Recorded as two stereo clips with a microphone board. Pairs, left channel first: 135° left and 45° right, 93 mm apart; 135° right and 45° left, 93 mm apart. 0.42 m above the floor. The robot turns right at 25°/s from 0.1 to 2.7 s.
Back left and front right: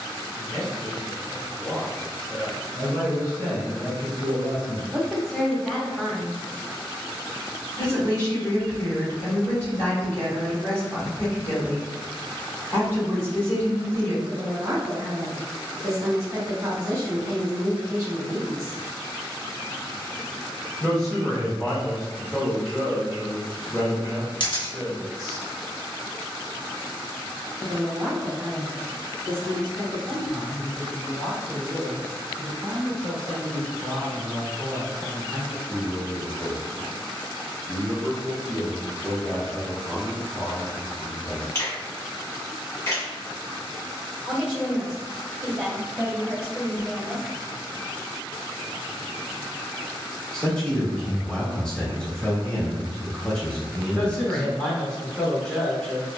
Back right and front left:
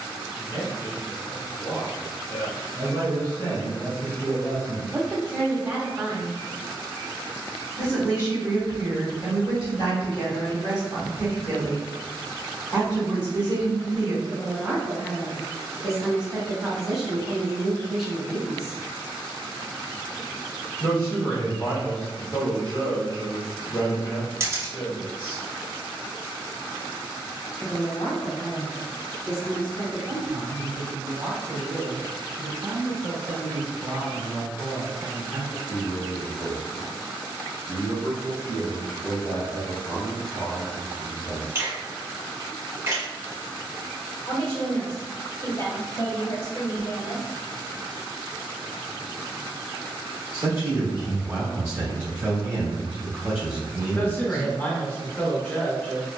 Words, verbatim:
I might understand, and I could do a lesson. Look at Jerry, that's fine. Presently she reappeared, and we went to dine together at a restaurant in Piccadilly. Afterwards, visiting the theater. The remarkable how this unexpected proposition came as an invitation to meetings. No sooner had my fellow judge of Red Man said this. The remarkable how this unexpected proposition. You ought to live. You find yourself suddenly drawing like boy and empathy. Universal feeling for that of a common cause and feedback. I'll get you a nurse. Feedback maybe hurts for me to handle. Such either became wild on Stebbins or fell again into the clutches of me. No sooner had Miles, the fellow judge, of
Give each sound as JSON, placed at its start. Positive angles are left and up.
{"t": 0.3, "sound": "a man speaking", "azimuth_deg": -170, "distance_m": 1.5}
{"t": 2.7, "sound": "a man speaking", "azimuth_deg": -175, "distance_m": 1.9}
{"t": 4.9, "sound": "a woman speaking", "azimuth_deg": 50, "distance_m": 0.8}
{"t": 7.8, "sound": "a woman speaking", "azimuth_deg": 180, "distance_m": 1.3}
{"t": 14.2, "sound": "a woman speaking", "azimuth_deg": -35, "distance_m": 1.1}
{"t": 20.8, "sound": "a man speaking", "azimuth_deg": -145, "distance_m": 1.5}
{"t": 24.4, "sound": "a camera shutter", "azimuth_deg": 100, "distance_m": 0.6}
{"t": 27.6, "sound": "a woman speaking", "azimuth_deg": -145, "distance_m": 1.4}
{"t": 30.1, "sound": "a man speaking", "azimuth_deg": 55, "distance_m": 0.9}
{"t": 35.7, "sound": "a man speaking", "azimuth_deg": -160, "distance_m": 1.3}
{"t": 41.5, "sound": "a finger snap", "azimuth_deg": 90, "distance_m": 1.5}
{"t": 44.3, "sound": "a woman speaking", "azimuth_deg": -125, "distance_m": 1.5}
{"t": 50.3, "sound": "a man speaking", "azimuth_deg": 75, "distance_m": 1.0}
{"t": 53.9, "sound": "a man speaking", "azimuth_deg": -165, "distance_m": 0.8}